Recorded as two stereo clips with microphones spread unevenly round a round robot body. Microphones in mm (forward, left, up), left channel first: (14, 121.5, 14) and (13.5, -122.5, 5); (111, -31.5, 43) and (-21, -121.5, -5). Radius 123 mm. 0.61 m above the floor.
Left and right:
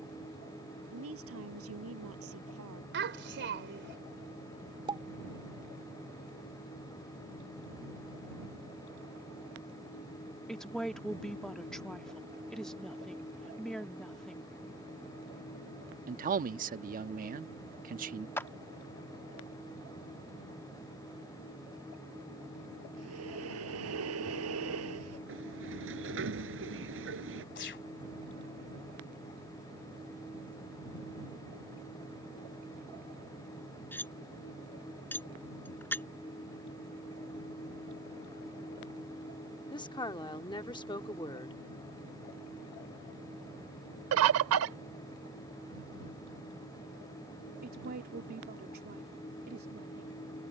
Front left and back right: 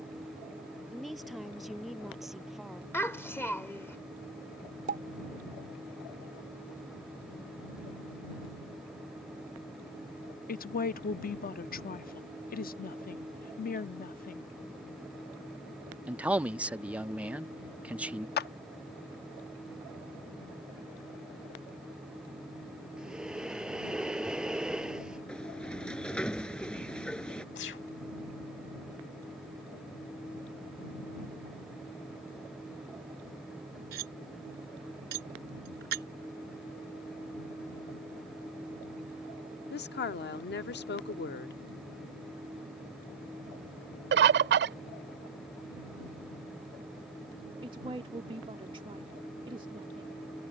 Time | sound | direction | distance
0.9 | a woman speaking | 55° right | ?
2.9 | a child speaking | 50° right | ?
4.9 | a pop | 160° right | ?
10.5 | a woman speaking | straight ahead | ?
16.1 | a man speaking | 100° right | ?
18.4 | a clap | 10° left | ?
23.0 | breathing | 60° right | ?
25.3 | a sliding door | 50° right | ?
27.6 | a gunshot | 40° left | ?
33.9 | cutlery clinking | 170° left | ?
39.7 | a woman speaking | 20° left | ?
44.1 | a bird | 125° right | ?
47.6 | a woman speaking | 125° right | ?